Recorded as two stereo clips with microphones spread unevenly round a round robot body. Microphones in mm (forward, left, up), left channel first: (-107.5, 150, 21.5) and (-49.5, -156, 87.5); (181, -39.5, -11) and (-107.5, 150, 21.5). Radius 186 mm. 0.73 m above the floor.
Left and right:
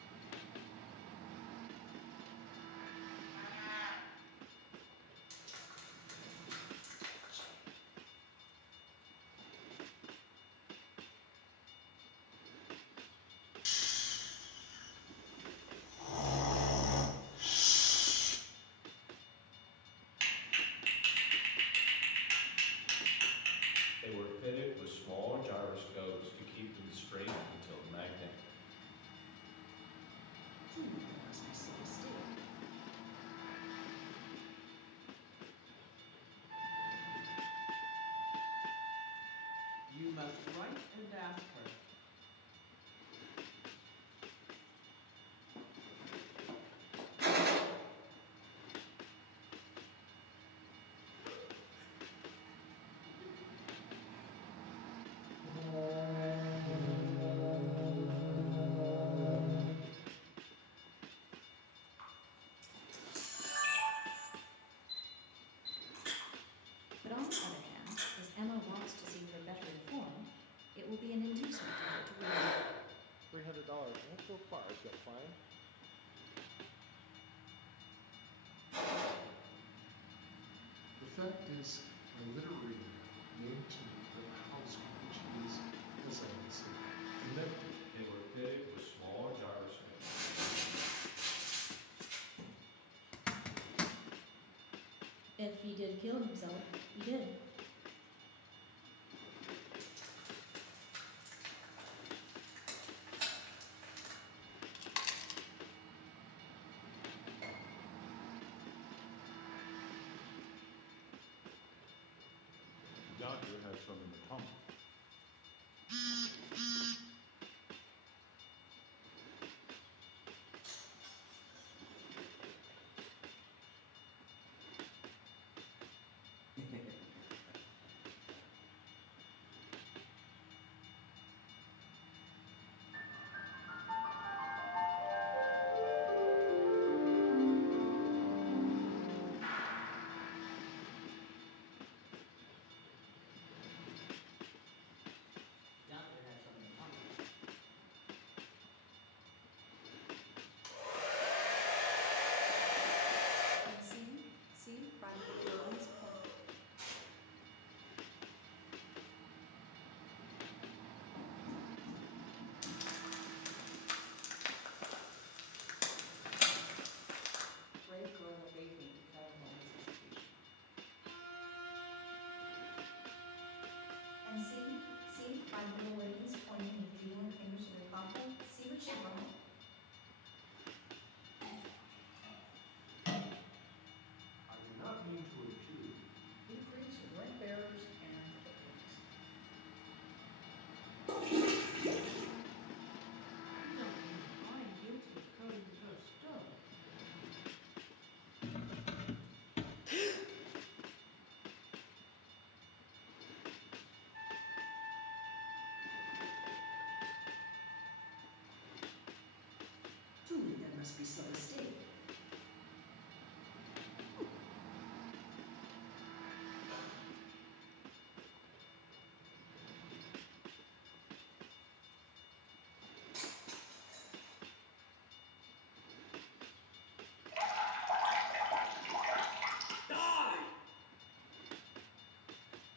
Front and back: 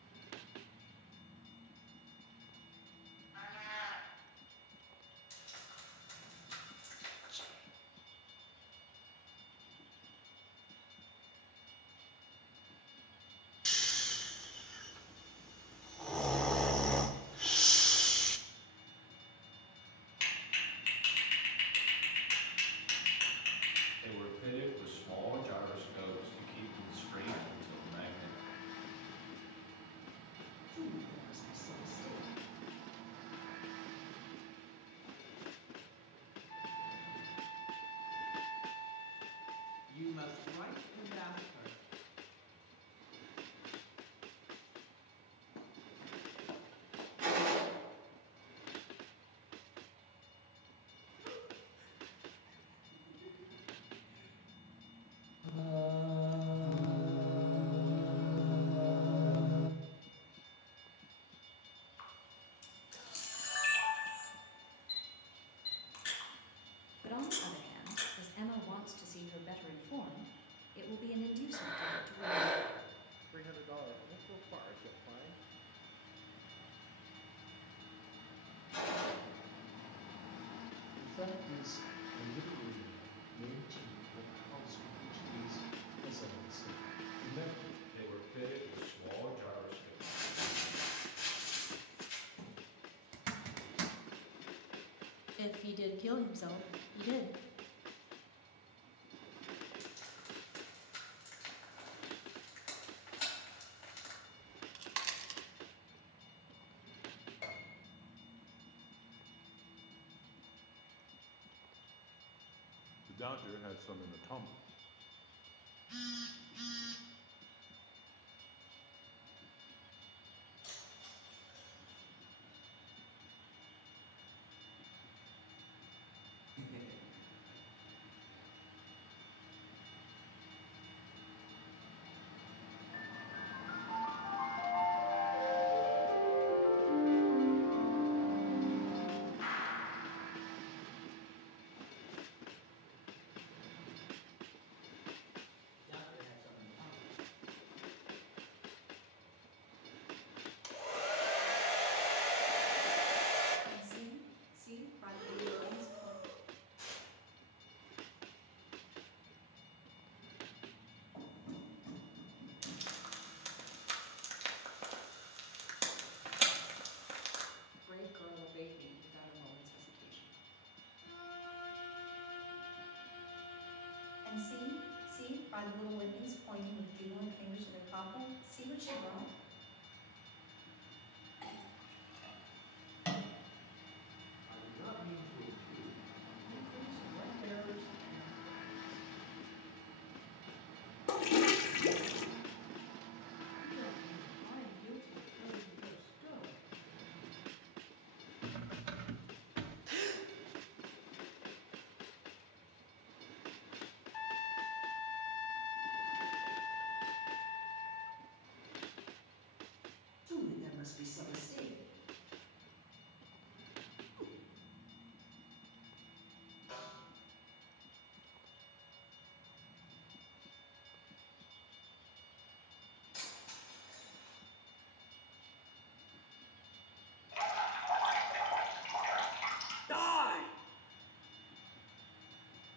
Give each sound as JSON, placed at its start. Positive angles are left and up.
{"t": 3.3, "sound": "a cat meowing", "azimuth_deg": -90, "distance_m": 3.0}
{"t": 5.3, "sound": "frying", "azimuth_deg": -105, "distance_m": 3.0}
{"t": 7.3, "sound": "whispering", "azimuth_deg": 55, "distance_m": 1.2}
{"t": 13.7, "sound": "snoring", "azimuth_deg": 55, "distance_m": 0.6}
{"t": 20.2, "sound": "a clap", "azimuth_deg": -80, "distance_m": 2.0}
{"t": 24.0, "sound": "a man speaking", "azimuth_deg": 170, "distance_m": 2.5}
{"t": 27.3, "sound": "a gunshot", "azimuth_deg": 175, "distance_m": 2.0}
{"t": 30.7, "sound": "a woman speaking", "azimuth_deg": -135, "distance_m": 2.0}
{"t": 36.5, "sound": "a trumpet", "azimuth_deg": -105, "distance_m": 0.5}
{"t": 39.9, "sound": "a woman speaking", "azimuth_deg": -70, "distance_m": 1.3}
{"t": 45.5, "sound": "footsteps", "azimuth_deg": 0, "distance_m": 0.9}
{"t": 47.2, "sound": "a gunshot", "azimuth_deg": -140, "distance_m": 1.0}
{"t": 51.2, "sound": "a giggle", "azimuth_deg": -175, "distance_m": 2.5}
{"t": 55.4, "sound": "singing", "azimuth_deg": 5, "distance_m": 0.7}
{"t": 62.0, "sound": "a camera shutter", "azimuth_deg": -25, "distance_m": 2.5}
{"t": 67.0, "sound": "a woman speaking", "azimuth_deg": -15, "distance_m": 0.9}
{"t": 71.5, "sound": "breathing", "azimuth_deg": 55, "distance_m": 0.8}
{"t": 73.3, "sound": "a man speaking", "azimuth_deg": -155, "distance_m": 0.6}
{"t": 78.7, "sound": "a gunshot", "azimuth_deg": -55, "distance_m": 3.0}
{"t": 81.0, "sound": "a man speaking", "azimuth_deg": -100, "distance_m": 1.1}
{"t": 87.9, "sound": "a man speaking", "azimuth_deg": -85, "distance_m": 3.0}
{"t": 90.0, "sound": "crumpling", "azimuth_deg": -50, "distance_m": 3.0}
{"t": 93.1, "sound": "a zipper", "azimuth_deg": -175, "distance_m": 0.8}
{"t": 95.4, "sound": "a woman speaking", "azimuth_deg": -5, "distance_m": 0.8}
{"t": 99.8, "sound": "frying", "azimuth_deg": -65, "distance_m": 3.0}
{"t": 104.4, "sound": "a crack", "azimuth_deg": 130, "distance_m": 1.1}
{"t": 107.4, "sound": "a piano", "azimuth_deg": -55, "distance_m": 1.5}
{"t": 113.1, "sound": "a man speaking", "azimuth_deg": 40, "distance_m": 0.7}
{"t": 115.9, "sound": "a phone buzzing", "azimuth_deg": -125, "distance_m": 0.7}
{"t": 120.6, "sound": "keys jangling", "azimuth_deg": -55, "distance_m": 4.0}
{"t": 126.6, "sound": "laughter", "azimuth_deg": -160, "distance_m": 1.5}
{"t": 132.9, "sound": "a piano", "azimuth_deg": -30, "distance_m": 2.0}
{"t": 139.4, "sound": "a gunshot", "azimuth_deg": -5, "distance_m": 1.4}
{"t": 145.8, "sound": "a man speaking", "azimuth_deg": -110, "distance_m": 3.0}
{"t": 150.6, "sound": "a hair dryer", "azimuth_deg": 35, "distance_m": 2.0}
{"t": 153.7, "sound": "a woman speaking", "azimuth_deg": -165, "distance_m": 1.8}
{"t": 155.1, "sound": "breathing", "azimuth_deg": 85, "distance_m": 1.2}
{"t": 156.8, "sound": "tearing paper", "azimuth_deg": -115, "distance_m": 2.5}
{"t": 161.1, "sound": "knocking", "azimuth_deg": -55, "distance_m": 3.5}
{"t": 162.6, "sound": "frying", "azimuth_deg": 75, "distance_m": 1.2}
{"t": 167.8, "sound": "a woman speaking", "azimuth_deg": 10, "distance_m": 1.8}
{"t": 171.0, "sound": "a violin", "azimuth_deg": -100, "distance_m": 1.0}
{"t": 174.2, "sound": "a woman speaking", "azimuth_deg": -50, "distance_m": 3.5}
{"t": 178.9, "sound": "a violin", "azimuth_deg": 160, "distance_m": 1.8}
{"t": 181.4, "sound": "a clink", "azimuth_deg": 50, "distance_m": 2.5}
{"t": 184.5, "sound": "a man speaking", "azimuth_deg": -95, "distance_m": 2.5}
{"t": 186.5, "sound": "a man speaking", "azimuth_deg": -145, "distance_m": 3.0}
{"t": 191.1, "sound": "a toilet flushing", "azimuth_deg": 0, "distance_m": 0.6}
{"t": 193.6, "sound": "a woman speaking", "azimuth_deg": -60, "distance_m": 1.3}
{"t": 198.4, "sound": "cutlery clinking", "azimuth_deg": 170, "distance_m": 0.6}
{"t": 199.9, "sound": "a gasp", "azimuth_deg": 155, "distance_m": 0.8}
{"t": 204.1, "sound": "a trumpet", "azimuth_deg": -15, "distance_m": 0.6}
{"t": 210.3, "sound": "a woman speaking", "azimuth_deg": -140, "distance_m": 2.0}
{"t": 214.2, "sound": "a cat meowing", "azimuth_deg": -165, "distance_m": 0.6}
{"t": 216.7, "sound": "a snare drum", "azimuth_deg": -65, "distance_m": 3.0}
{"t": 223.1, "sound": "keys jangling", "azimuth_deg": -55, "distance_m": 3.0}
{"t": 227.3, "sound": "dripping", "azimuth_deg": -80, "distance_m": 2.5}
{"t": 229.9, "sound": "a shout", "azimuth_deg": 45, "distance_m": 1.0}